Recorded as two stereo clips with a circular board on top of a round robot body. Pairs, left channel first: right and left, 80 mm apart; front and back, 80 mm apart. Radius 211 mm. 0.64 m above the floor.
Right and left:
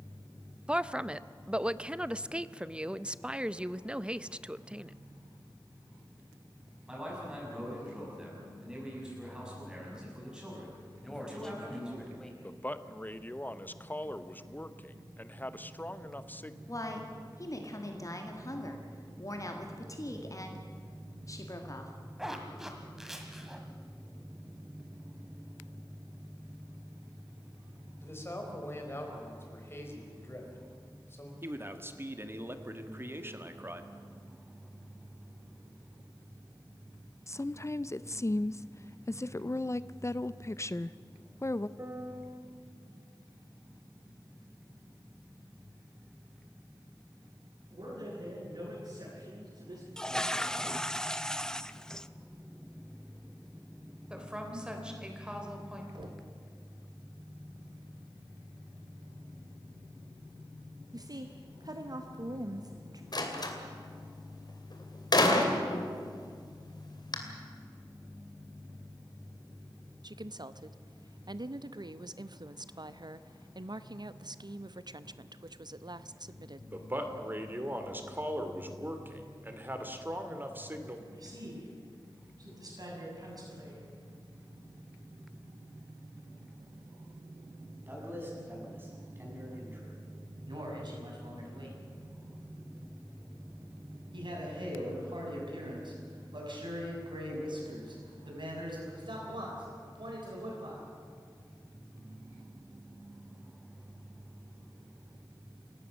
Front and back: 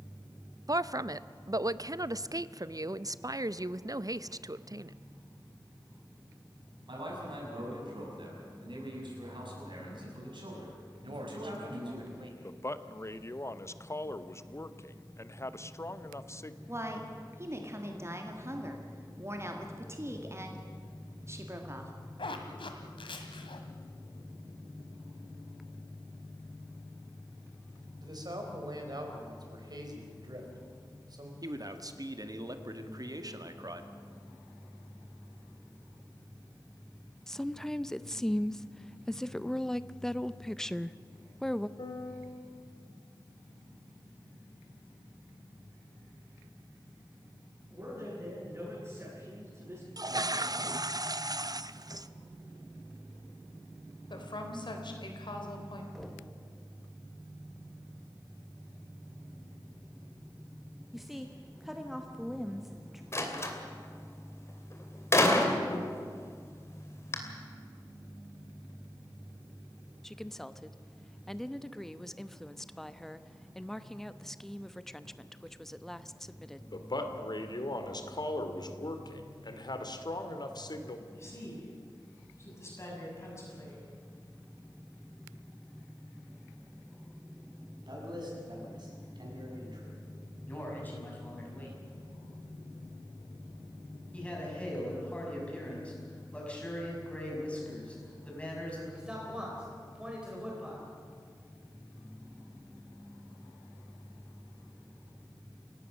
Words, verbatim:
Far from it, but what cannot escape from you inspires you with no haste to obtain it. My wife and I both drove them, and they were used for household errands and for the children. Nor two afternoons were late. The button radio on his collar was working and had a strong enough signal. Why, he may come in dying of hunger, worn out with fatigue, and... She broke off. To the south, the land outlines were hazy and drift. Some... He would outspeed any leopard in creation, I cried. Sometimes it seems as if it were like that old picture, where... Were there then no exceptions to this? But from such a causal point. You see, cutting off the limbs. She consulted, and in a degree was influenced by her in marking out the scheme of retrenchment which was at last submitted. The button radio on his collar was working and had a strong enough signal. You see, so the Spaniard contemplated. Douglas felt tender and true, nor had she much longer to wait. He had a hale and hearty appearance, luxuriant gray whiskers, the manners, stopped once, pointed to the woodbine.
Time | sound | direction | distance
0.7 | a woman speaking | 165° left | 0.8 m
6.9 | a man speaking | 170° left | 6.5 m
11.0 | a man speaking | 170° right | 4 m
12.4 | a man speaking | 35° right | 1.2 m
16.7 | a woman speaking | 130° right | 2 m
22.2 | a zipper | 5° left | 1.6 m
28.0 | a man speaking | 150° right | 4.5 m
31.4 | a man speaking | 150° left | 2.0 m
37.3 | a woman speaking | 80° right | 0.7 m
41.8 | a piano | 30° left | 2.0 m
47.7 | a man speaking | 120° left | 9 m
50.0 | a toilet flushing | 170° right | 0.9 m
54.1 | a woman speaking | 10° left | 4 m
56.0 | knocking | 85° left | 2.5 m
60.9 | a woman speaking | 90° left | 1.6 m
63.1 | a door slam | 55° right | 2.5 m
70.0 | a woman speaking | 85° left | 1.0 m
76.7 | a man speaking | 25° left | 2.5 m
81.1 | a woman speaking | 55° left | 7.5 m
87.9 | a man speaking | 155° left | 7 m
90.5 | a man speaking | 65° left | 7 m
94.1 | a man speaking | 75° left | 5.5 m
98.9 | a man speaking | 100° left | 4.5 m